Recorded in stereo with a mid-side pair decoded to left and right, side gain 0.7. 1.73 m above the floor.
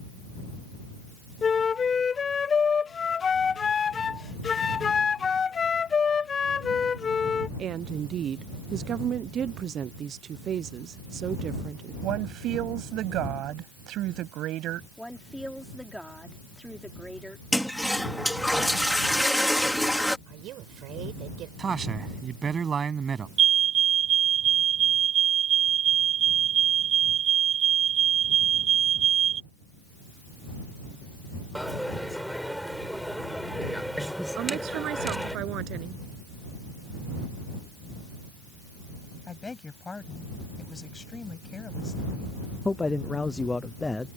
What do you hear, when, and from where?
1.4 s a flute: 25° left
7.6 s a woman speaking: 40° right
12.0 s a woman speaking: 55° right
15.0 s a woman speaking: straight ahead
17.5 s a toilet flushing: straight ahead
20.3 s a woman speaking: 55° right
21.6 s a man speaking: 30° right
23.4 s a fire alarm: 45° right
31.6 s a dropped coin: straight ahead
34.4 s a woman speaking: 50° right
39.3 s a woman speaking: 20° left
42.6 s a man speaking: 15° left